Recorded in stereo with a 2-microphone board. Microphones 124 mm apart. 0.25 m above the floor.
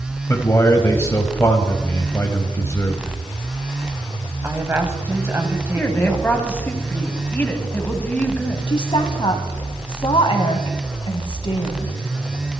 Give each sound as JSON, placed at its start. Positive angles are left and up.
{"t": 0.3, "sound": "a man speaking", "side_deg": 20, "distance_m": 1.4}
{"t": 4.4, "sound": "a woman speaking", "side_deg": -20, "distance_m": 1.8}
{"t": 5.8, "sound": "a woman speaking", "side_deg": 15, "distance_m": 2.0}
{"t": 8.7, "sound": "a woman speaking", "side_deg": 40, "distance_m": 2.0}